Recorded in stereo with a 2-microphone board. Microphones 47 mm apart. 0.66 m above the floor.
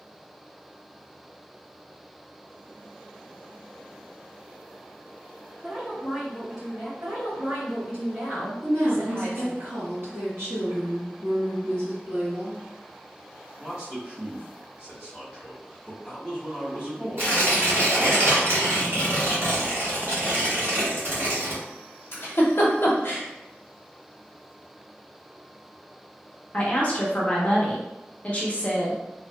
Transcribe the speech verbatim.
But I don't mind what we do now. But I don't mind what we do now. The mountains get cold to their children, murmured Wizard Blaylock. That's the truth, said Sancho. But that was when I was a boy. I asked her for my money, and she said,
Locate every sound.
5.6 s a woman speaking: 15° right (ahead or behind), 0.8 m
7.0 s a woman speaking: 35° right (ahead or behind), 1.6 m
8.6 s a woman speaking: 60° right (ahead or behind), 1.7 m
13.6 s a man speaking: 20° right (ahead or behind), 1.0 m
17.2 s tearing paper: 60° right (ahead or behind), 1.1 m
22.1 s a giggle: 55° left (ahead or behind), 0.8 m
26.5 s a woman speaking: 25° left (ahead or behind), 0.6 m